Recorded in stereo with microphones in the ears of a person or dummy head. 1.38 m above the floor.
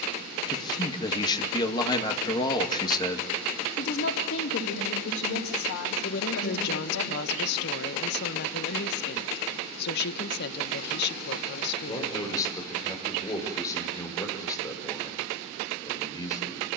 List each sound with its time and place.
0.5 s a man speaking: 25° left (ahead or behind), 2 m
3.8 s a woman speaking: 70° left (ahead or behind), 4 m
6.0 s a woman speaking: 60° left (ahead or behind), 1.1 m
11.9 s a man speaking: 20° left (ahead or behind), 5 m